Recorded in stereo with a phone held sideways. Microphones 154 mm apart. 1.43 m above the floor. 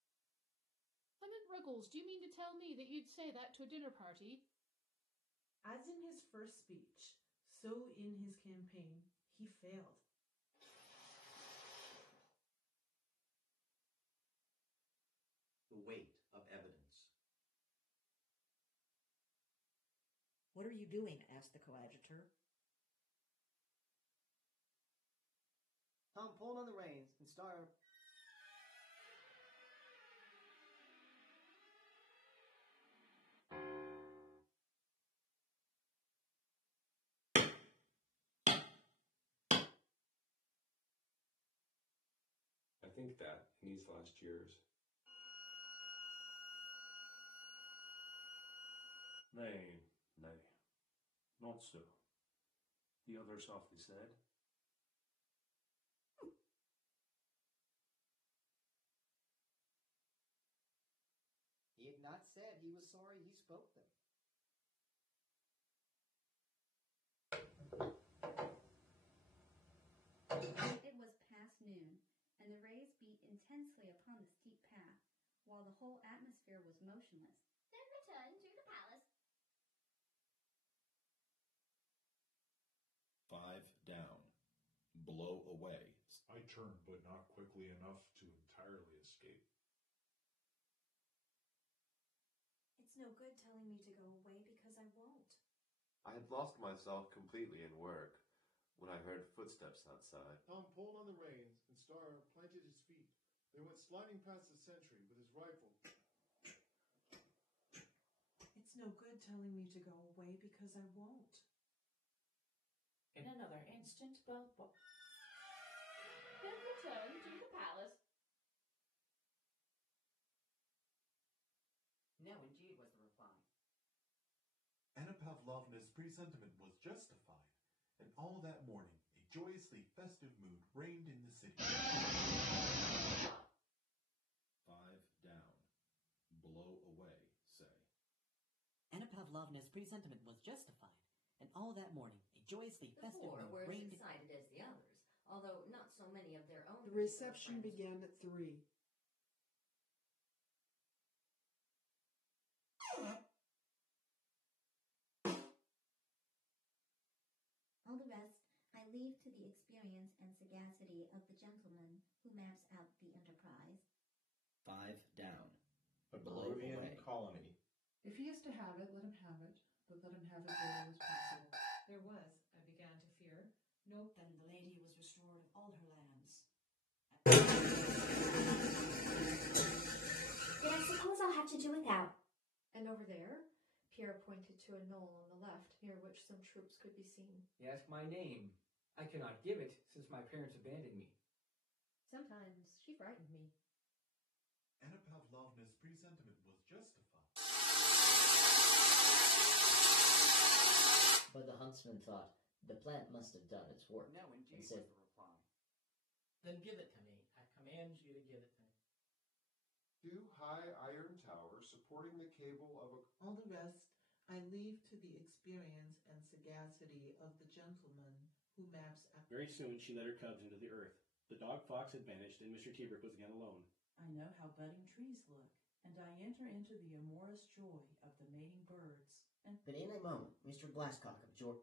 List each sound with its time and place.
1.2 s a woman speaking: 35° right (ahead or behind), 0.5 m
5.6 s a woman speaking: 10° left (ahead or behind), 1.1 m
10.5 s a whoosh: 80° left, 1.8 m
15.7 s a man speaking: 85° right, 1.7 m
20.6 s a woman speaking: 60° left (ahead or behind), 0.6 m
26.1 s a man speaking: 20° right (ahead or behind), 0.7 m
27.8 s a squeak: 75° right (ahead or behind), 1.8 m
33.5 s a piano: 30° right (ahead or behind), 1.2 m
37.4 s hammering: 50° right (ahead or behind), 0.6 m
42.8 s a man speaking: 50° left (ahead or behind), 1.2 m
45.1 s a violin: 10° right (ahead or behind), 0.6 m
49.3 s a man speaking: 35° left (ahead or behind), 0.9 m
56.2 s a cat meowing: 15° left (ahead or behind), 0.8 m
61.8 s a man speaking: 30° right (ahead or behind), 0.8 m
67.3 s a toilet flushing: 15° right (ahead or behind), 1.3 m
70.8 s a woman speaking: 70° right (ahead or behind), 1.0 m
77.7 s a woman speaking: 80° right, 1.4 m
83.3 s a man speaking: 50° left (ahead or behind), 0.7 m
86.3 s a man speaking: 65° right (ahead or behind), 1.3 m
92.8 s a woman speaking: 75° left (ahead or behind), 1.2 m
96.0 s a man speaking: 25° left (ahead or behind), 1.1 m
100.5 s a man speaking: 60° right (ahead or behind), 1.2 m
105.8 s footsteps: 20° right (ahead or behind), 1.4 m; by 108.5 s 50° right (ahead or behind), 2.5 m
108.5 s a woman speaking: 75° left (ahead or behind), 1.3 m
113.2 s a woman speaking: 75° left (ahead or behind), 1.7 m
114.7 s a squeak: centre (ahead or behind), 1.1 m
116.4 s a woman speaking: 60° right (ahead or behind), 1.9 m
122.2 s a woman speaking: 60° left (ahead or behind), 2.5 m
125.0 s a man speaking: 30° right (ahead or behind), 0.9 m
131.6 s a scream: 55° right (ahead or behind), 2.5 m
134.7 s a man speaking: 70° left (ahead or behind), 0.8 m
138.9 s a man speaking: 35° right (ahead or behind), 0.5 m
143.0 s a woman speaking: 90° left, 1.7 m
146.8 s a woman speaking: 60° left (ahead or behind), 0.6 m
152.8 s a cupboard door: 30° right (ahead or behind), 1.1 m
155.2 s a snare drum: 15° right (ahead or behind), 0.9 m
157.8 s a woman speaking: 80° right, 1.2 m
164.7 s a man speaking: 60° right (ahead or behind), 0.7 m
166.1 s a man speaking: 15° left (ahead or behind), 1.1 m
168.0 s a woman speaking: 80° right, 1.9 m
170.5 s an alarm clock: 55° right (ahead or behind), 1.4 m
171.9 s a woman speaking: 70° left (ahead or behind), 1.6 m
174.2 s a woman speaking: 50° left (ahead or behind), 2.5 m
177.3 s a drill: 70° left (ahead or behind), 0.6 m
180.6 s a woman speaking: 50° left (ahead or behind), 1.7 m
182.7 s a woman speaking: 65° right (ahead or behind), 1.8 m
187.6 s a man speaking: 70° right (ahead or behind), 1.6 m
192.1 s a woman speaking: 60° left (ahead or behind), 0.7 m
194.8 s a man speaking: 85° left, 2 m
197.4 s a drill: 35° right (ahead or behind), 0.8 m
201.3 s a man speaking: 45° left (ahead or behind), 0.8 m
204.1 s a woman speaking: 25° right (ahead or behind), 0.9 m
206.4 s a man speaking: 80° left, 2.5 m
210.0 s a man speaking: 40° left (ahead or behind), 1.8 m
213.2 s a woman speaking: 85° left, 1.5 m
219.3 s a man speaking: 55° right (ahead or behind), 0.6 m
224.0 s a woman speaking: 85° right, 2.0 m
229.7 s a man speaking: 40° left (ahead or behind), 0.8 m